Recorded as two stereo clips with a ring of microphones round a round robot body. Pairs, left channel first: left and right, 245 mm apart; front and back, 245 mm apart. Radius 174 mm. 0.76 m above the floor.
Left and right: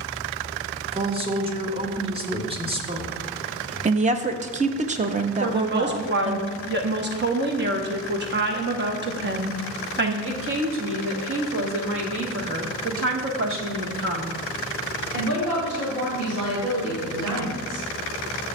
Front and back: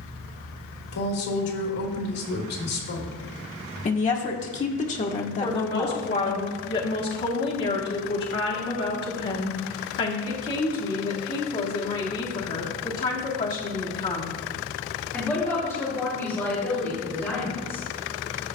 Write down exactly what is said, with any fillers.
Fallen soldier opened his lips and spoke. In the effort to keep the children that For were the most proud, yet most homely narrative which I am about to pen, it came to me that painful as it might be for her, the time for questioning would come. And what about Mister Morphy's liability for the diamonds?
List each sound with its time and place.
0.9 s a man speaking: 25° right, 1.6 m
3.9 s a woman speaking: 45° right, 0.7 m
5.4 s a woman speaking: 50° right, 0.9 m
10.2 s a woman speaking: 60° right, 1.3 m
15.1 s a woman speaking: 90° right, 3 m